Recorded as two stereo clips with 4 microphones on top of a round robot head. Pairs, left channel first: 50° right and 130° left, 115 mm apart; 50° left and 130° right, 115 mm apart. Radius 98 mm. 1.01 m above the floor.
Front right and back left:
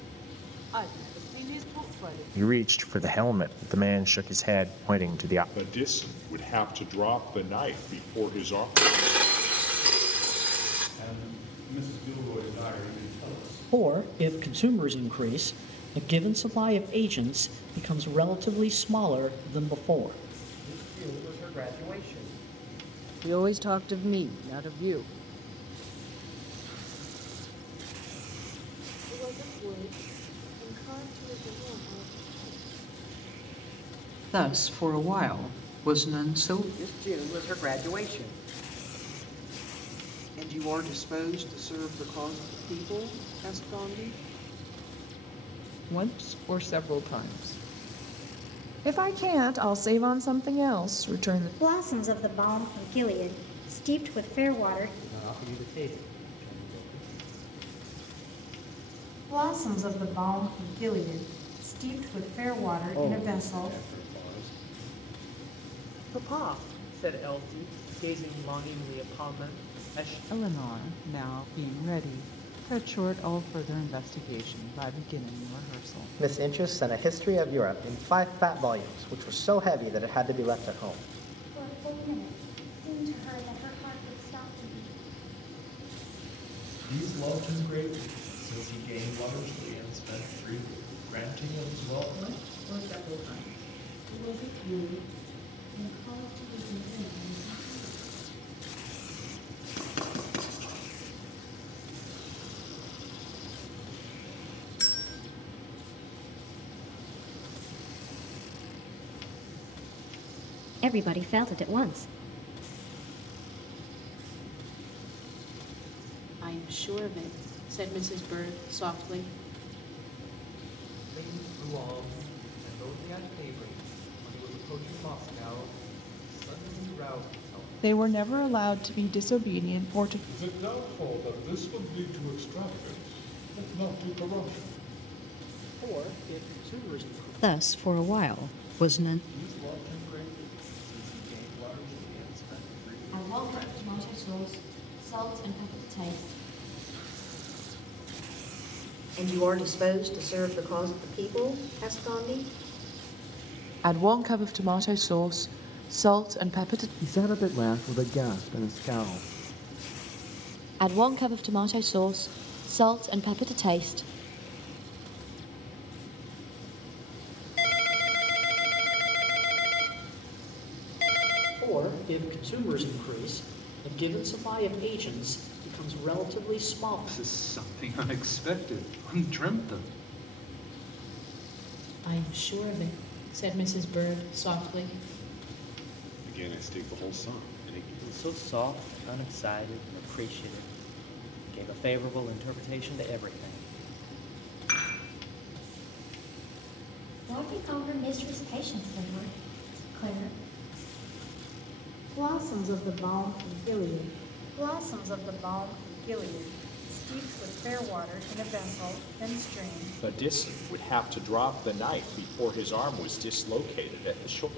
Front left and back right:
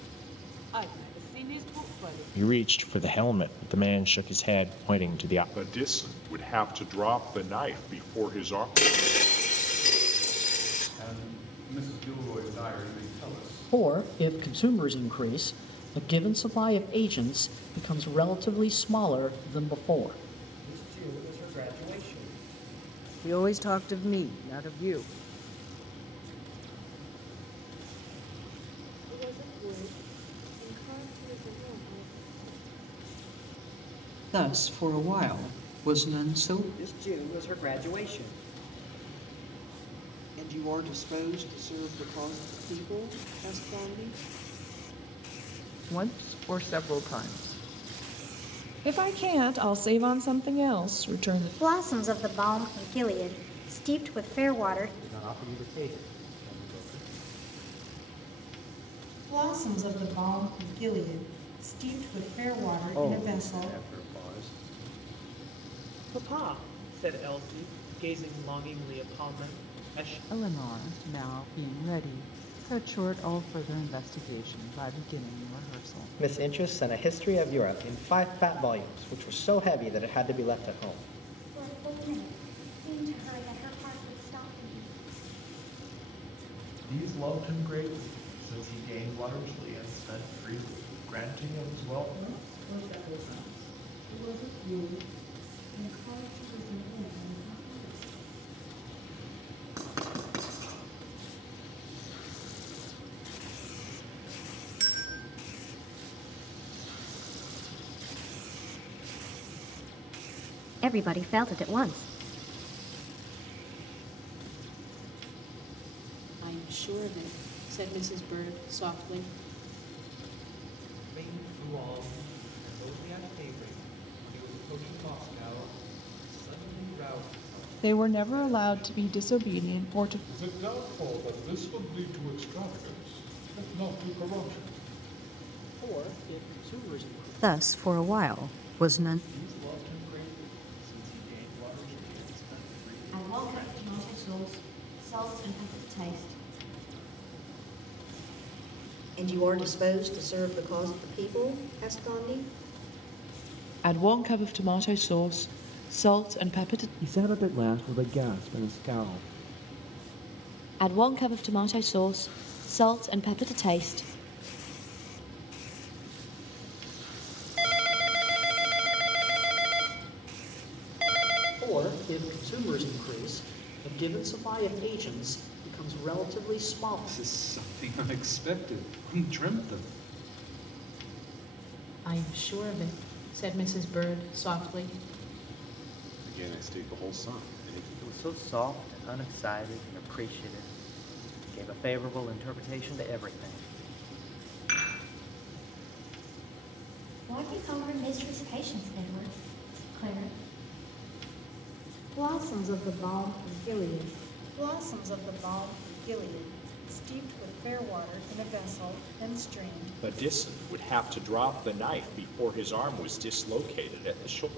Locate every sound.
0.7 s a woman speaking: 170° right, 1.4 m
2.4 s a man speaking: 70° left, 0.6 m
5.5 s a man speaking: 45° right, 1.9 m
8.8 s dishes clattering: 50° left, 1.8 m
11.0 s a man speaking: 35° right, 7.5 m
13.7 s a man speaking: 100° left, 1.0 m
20.7 s a man speaking: 155° right, 7 m
23.2 s a woman speaking: 100° left, 0.6 m
29.1 s a woman speaking: 145° right, 3.5 m
34.3 s a woman speaking: 150° right, 1.9 m
36.8 s a man speaking: 25° left, 2.5 m
40.4 s a woman speaking: 145° right, 2.5 m
45.9 s a woman speaking: 25° right, 0.9 m
48.9 s a woman speaking: 170° right, 0.9 m
51.6 s a woman speaking: 35° right, 1.9 m
55.0 s a man speaking: 65° right, 2.5 m
59.3 s a woman speaking: 150° right, 5 m
63.0 s a man speaking: 45° right, 2 m
66.1 s a woman speaking: 110° right, 2.5 m
70.3 s a woman speaking: straight ahead, 1.1 m
76.2 s a man speaking: 70° left, 1.4 m
81.5 s a woman speaking: 105° right, 5.5 m
86.9 s a man speaking: 55° right, 7 m
92.2 s a woman speaking: 155° right, 5 m
94.1 s a woman speaking: 90° right, 9.5 m
99.8 s writing: 60° right, 6.5 m
104.8 s a bell: 110° right, 4 m
110.8 s a woman speaking: 155° left, 0.7 m
116.4 s a woman speaking: 150° right, 2.5 m
121.2 s a man speaking: 115° right, 5.5 m
127.8 s a woman speaking: straight ahead, 0.9 m
130.3 s a man speaking: 90° right, 6.5 m
135.8 s a man speaking: straight ahead, 3.5 m
137.4 s a woman speaking: 60° right, 0.5 m
139.3 s a man speaking: 115° right, 6 m
143.1 s a woman speaking: 100° right, 10 m
149.2 s a woman speaking: 150° right, 3.5 m
153.8 s a woman speaking: 70° left, 0.8 m
157.0 s a man speaking: 110° right, 0.8 m
160.8 s a woman speaking: 85° left, 0.6 m
167.6 s a ringtone: 45° right, 2.5 m
171.6 s a man speaking: 5° right, 4 m
177.1 s a man speaking: 130° right, 3.5 m
182.1 s a woman speaking: 25° right, 4 m
186.3 s a man speaking: 70° right, 2.5 m
188.0 s a man speaking: 25° right, 1.6 m
194.7 s dishes clattering: 110° right, 10 m
197.3 s a woman speaking: 105° right, 6.5 m
202.2 s a woman speaking: 10° right, 3 m
204.6 s a woman speaking: 155° right, 3 m
210.0 s a man speaking: 95° right, 2 m